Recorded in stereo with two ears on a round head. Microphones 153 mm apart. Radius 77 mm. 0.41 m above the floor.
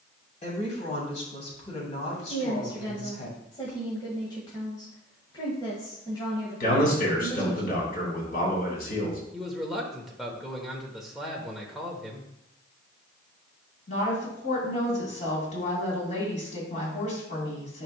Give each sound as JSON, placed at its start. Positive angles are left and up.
{"t": 0.4, "sound": "a woman speaking", "side_deg": 40, "distance_m": 2.5}
{"t": 2.3, "sound": "a woman speaking", "side_deg": 25, "distance_m": 1.7}
{"t": 6.6, "sound": "a man speaking", "side_deg": 55, "distance_m": 3.5}
{"t": 9.3, "sound": "a man speaking", "side_deg": 0, "distance_m": 0.9}
{"t": 13.9, "sound": "a woman speaking", "side_deg": 45, "distance_m": 3.0}